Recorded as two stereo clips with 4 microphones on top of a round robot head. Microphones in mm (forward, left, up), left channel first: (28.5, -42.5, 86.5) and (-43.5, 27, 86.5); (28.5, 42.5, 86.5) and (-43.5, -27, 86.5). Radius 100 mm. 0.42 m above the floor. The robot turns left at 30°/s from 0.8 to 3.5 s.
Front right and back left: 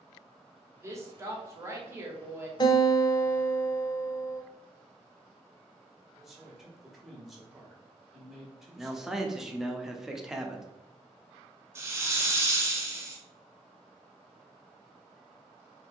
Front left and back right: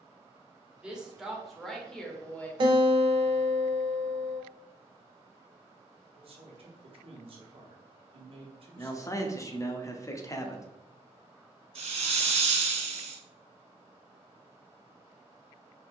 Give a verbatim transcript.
This stops right here, boy. So I took the twins apart and made two. Now scientists, you know, have fixed habits.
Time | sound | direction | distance
0.8 | a woman speaking | 155° left | 1.3 m
2.6 | a guitar | 95° right | 0.8 m
6.1 | a man speaking | 135° right | 1.5 m
8.8 | a man speaking | 55° left | 0.8 m
11.8 | a hiss | 155° right | 1.4 m